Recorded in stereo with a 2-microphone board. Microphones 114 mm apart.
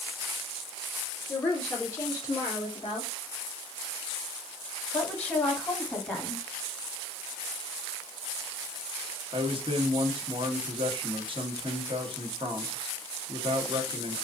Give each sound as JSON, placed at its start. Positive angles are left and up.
{"t": 1.3, "sound": "a woman speaking", "side_deg": 20, "distance_m": 3.0}
{"t": 4.9, "sound": "a woman speaking", "side_deg": 15, "distance_m": 2.5}
{"t": 9.3, "sound": "a man speaking", "side_deg": -50, "distance_m": 1.3}